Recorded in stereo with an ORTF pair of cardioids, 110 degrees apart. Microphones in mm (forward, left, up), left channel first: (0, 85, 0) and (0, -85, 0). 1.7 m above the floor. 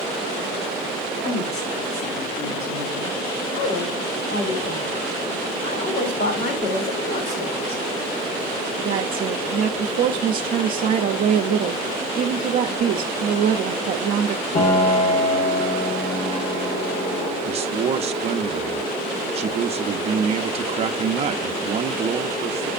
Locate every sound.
1.2 s a woman speaking: 65° left, 2 m
3.5 s a woman speaking: 65° left, 3.5 m
8.8 s a woman speaking: 55° right, 0.7 m
14.6 s a piano: 45° left, 1.5 m
17.5 s a man speaking: 40° right, 0.7 m